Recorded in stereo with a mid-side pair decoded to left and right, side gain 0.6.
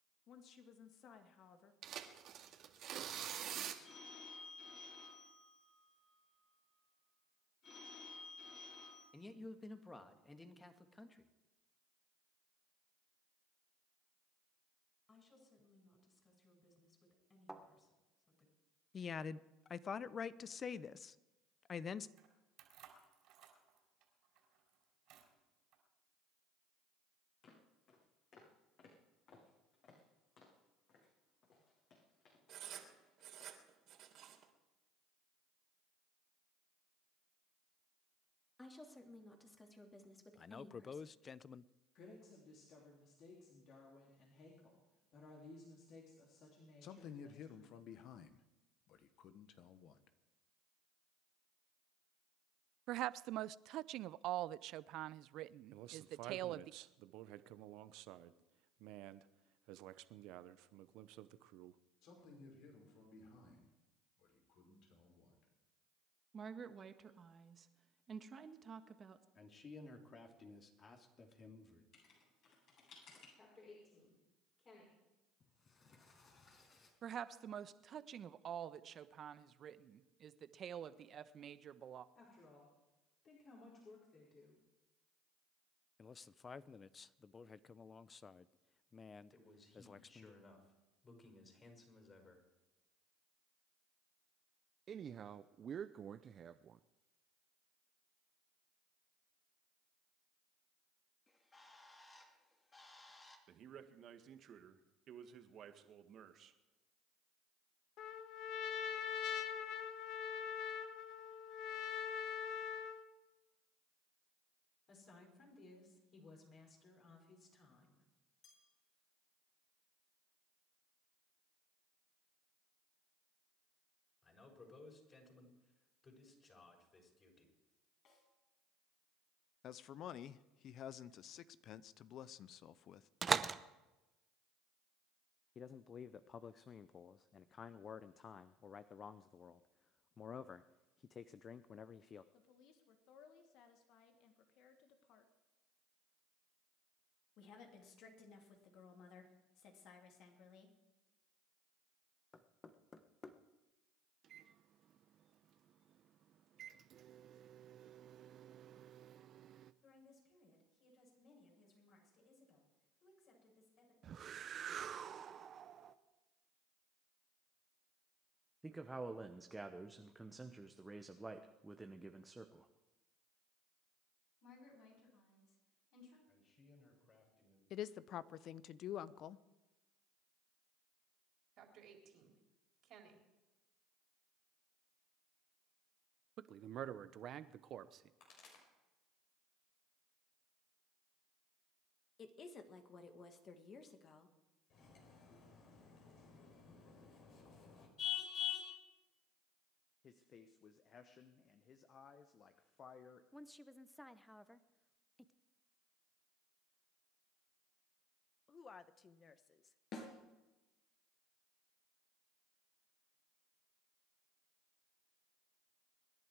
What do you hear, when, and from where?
0.3 s a woman speaking: 55° left, 2 m
1.8 s tearing paper: 55° right, 2 m
3.8 s a phone ringing: 60° left, 8 m
9.1 s a man speaking: 15° left, 1.9 m
15.1 s a woman speaking: 25° left, 6 m
17.5 s a thud: 5° right, 2.5 m
18.9 s a woman speaking: 35° left, 0.7 m
22.2 s keys jangling: 65° right, 4.5 m
27.4 s footsteps: 55° left, 6.5 m
32.5 s writing: 60° right, 3.5 m
38.6 s a woman speaking: 15° left, 3 m
40.4 s a man speaking: 35° left, 0.6 m
42.0 s a woman speaking: 55° left, 3.5 m
46.8 s a man speaking: 60° left, 1.4 m
52.9 s a woman speaking: 60° right, 0.5 m
55.7 s a man speaking: 70° right, 0.9 m
62.0 s a man speaking: 65° left, 5.5 m
66.3 s a woman speaking: 35° right, 1.6 m
69.3 s a man speaking: 35° left, 3 m
71.9 s writing: 60° left, 8.5 m
73.4 s a woman speaking: 35° left, 5.5 m
75.4 s a sliding door: 45° left, 5 m
77.0 s a woman speaking: 45° right, 1.0 m
82.2 s a woman speaking: 40° left, 5 m
86.0 s a man speaking: 30° left, 0.6 m
89.3 s a man speaking: 30° left, 6 m
94.9 s a man speaking: 40° right, 0.6 m
101.3 s a bird: 25° left, 2.5 m
103.5 s a man speaking: 50° right, 1.8 m
108.0 s a trumpet: 60° left, 1.3 m
114.9 s a woman speaking: 45° left, 6 m
118.4 s a bell: 55° left, 9 m
124.2 s a man speaking: 35° left, 6 m
128.1 s a snare drum: 55° left, 7.5 m
129.6 s a man speaking: 55° left, 0.7 m
133.2 s a door slam: 30° right, 0.8 m
135.6 s a man speaking: 40° left, 0.6 m
142.3 s a woman speaking: 65° left, 1.6 m
147.4 s a woman speaking: 65° left, 3.5 m
152.3 s knocking: 30° left, 1.3 m
154.2 s a microwave: 50° right, 0.7 m
159.8 s a woman speaking: 50° left, 8.5 m
164.0 s a whoosh: 45° right, 1.0 m
168.6 s a man speaking: 10° right, 1.1 m
174.4 s a woman speaking: 70° left, 9.5 m
176.3 s a man speaking: 35° left, 7 m
177.7 s a woman speaking: 55° left, 0.6 m
181.6 s a woman speaking: 55° right, 4 m
186.4 s a man speaking: 50° right, 1.0 m
188.2 s a pop: 70° left, 6.5 m
192.2 s a woman speaking: 40° left, 2 m
194.7 s cutlery clinking: 60° left, 4.5 m
198.0 s a car horn: 55° left, 9 m
200.0 s a man speaking: 45° left, 1.0 m
203.3 s a woman speaking: 5° left, 0.8 m
208.5 s a woman speaking: 35° left, 1.1 m
209.9 s a snare drum: 50° left, 4.5 m